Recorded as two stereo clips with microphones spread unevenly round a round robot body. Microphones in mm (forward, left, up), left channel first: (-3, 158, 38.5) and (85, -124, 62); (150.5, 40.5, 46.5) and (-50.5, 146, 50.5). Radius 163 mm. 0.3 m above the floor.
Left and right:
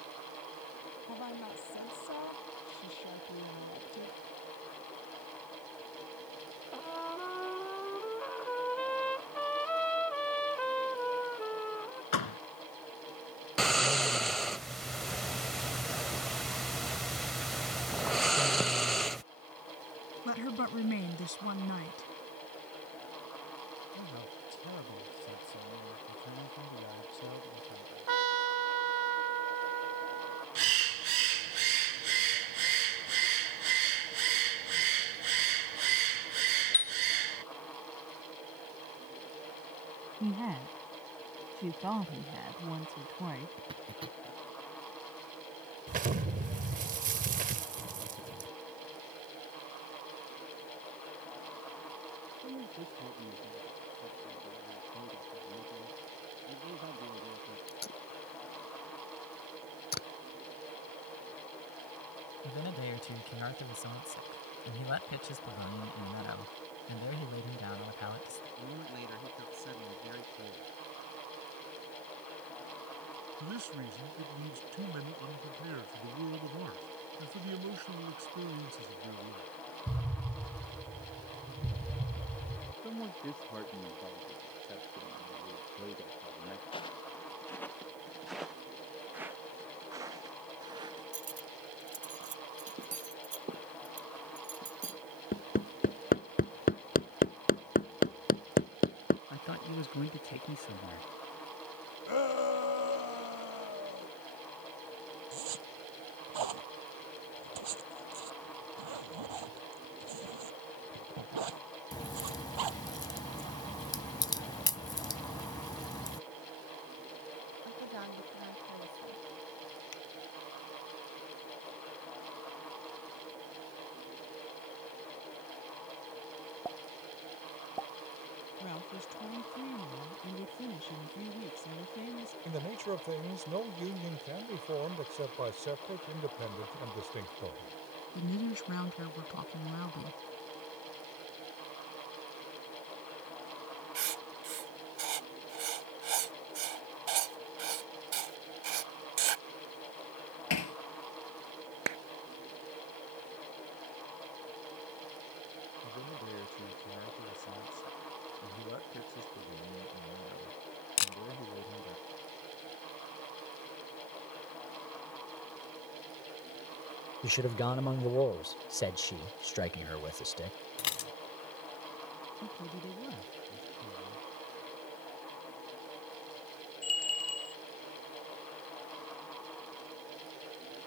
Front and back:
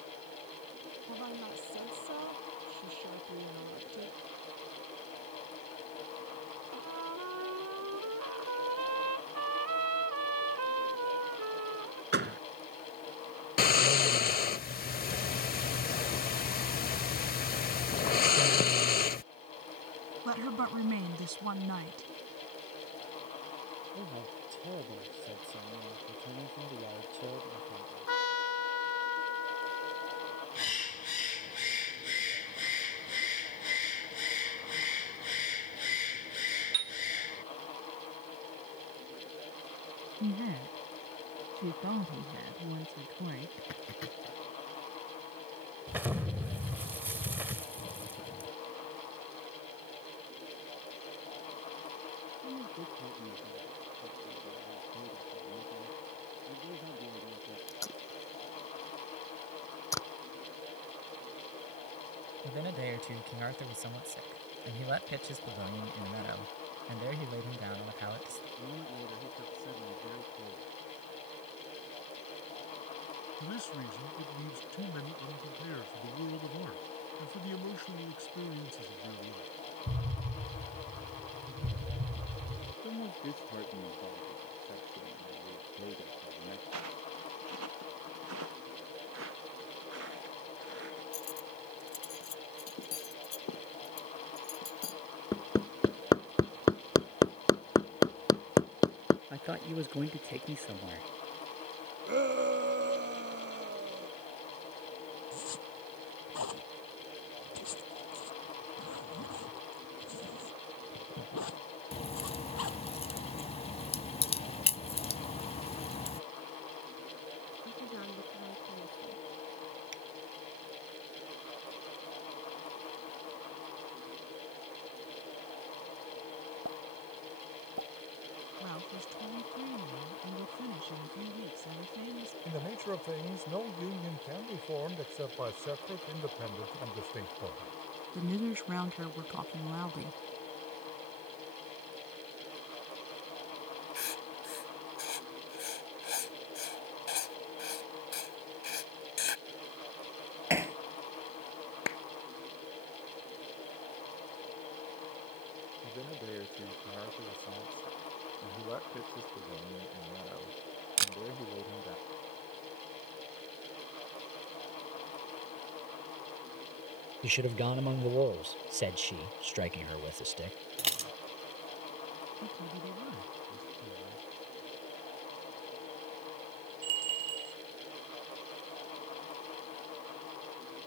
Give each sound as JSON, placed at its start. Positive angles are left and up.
{"t": 1.1, "sound": "a woman speaking", "azimuth_deg": 140}
{"t": 6.7, "sound": "a trumpet", "azimuth_deg": -165}
{"t": 12.1, "sound": "a door slam", "azimuth_deg": 110}
{"t": 13.6, "sound": "snoring", "azimuth_deg": 20}
{"t": 20.2, "sound": "a woman speaking", "azimuth_deg": 160}
{"t": 23.9, "sound": "a man speaking", "azimuth_deg": 95}
{"t": 28.1, "sound": "a trumpet", "azimuth_deg": -65}
{"t": 30.6, "sound": "a bird", "azimuth_deg": -95}
{"t": 36.7, "sound": "a chime", "azimuth_deg": -170}
{"t": 40.2, "sound": "a woman speaking", "azimuth_deg": -160}
{"t": 43.6, "sound": "a zipper", "azimuth_deg": 0}
{"t": 45.9, "sound": "an explosion", "azimuth_deg": -130}
{"t": 52.4, "sound": "a man speaking", "azimuth_deg": -140}
{"t": 57.7, "sound": "tape being pulled", "azimuth_deg": 50}
{"t": 62.4, "sound": "a man speaking", "azimuth_deg": 125}
{"t": 68.6, "sound": "a man speaking", "azimuth_deg": -130}
{"t": 73.4, "sound": "a man speaking", "azimuth_deg": -40}
{"t": 79.9, "sound": "an explosion", "azimuth_deg": -160}
{"t": 82.8, "sound": "a man speaking", "azimuth_deg": 20}
{"t": 86.7, "sound": "footsteps", "azimuth_deg": -175}
{"t": 91.1, "sound": "cutlery clinking", "azimuth_deg": -5}
{"t": 95.3, "sound": "hammering", "azimuth_deg": 45}
{"t": 99.3, "sound": "a man speaking", "azimuth_deg": 70}
{"t": 102.1, "sound": "a shout", "azimuth_deg": 110}
{"t": 105.3, "sound": "a zipper", "azimuth_deg": -70}
{"t": 111.9, "sound": "a crack", "azimuth_deg": 35}
{"t": 117.7, "sound": "a woman speaking", "azimuth_deg": -80}
{"t": 119.9, "sound": "a finger snap", "azimuth_deg": 115}
{"t": 126.7, "sound": "a pop", "azimuth_deg": -170}
{"t": 128.6, "sound": "a woman speaking", "azimuth_deg": 175}
{"t": 132.4, "sound": "a man speaking", "azimuth_deg": -135}
{"t": 138.2, "sound": "a woman speaking", "azimuth_deg": 70}
{"t": 143.9, "sound": "writing", "azimuth_deg": -75}
{"t": 150.5, "sound": "hammering", "azimuth_deg": 75}
{"t": 151.9, "sound": "a clap", "azimuth_deg": -40}
{"t": 155.8, "sound": "a man speaking", "azimuth_deg": 55}
{"t": 161.0, "sound": "a camera shutter", "azimuth_deg": 120}
{"t": 167.2, "sound": "a man speaking", "azimuth_deg": 165}
{"t": 170.8, "sound": "dishes clattering", "azimuth_deg": 90}
{"t": 172.4, "sound": "a man speaking", "azimuth_deg": -175}
{"t": 176.8, "sound": "a bell", "azimuth_deg": -165}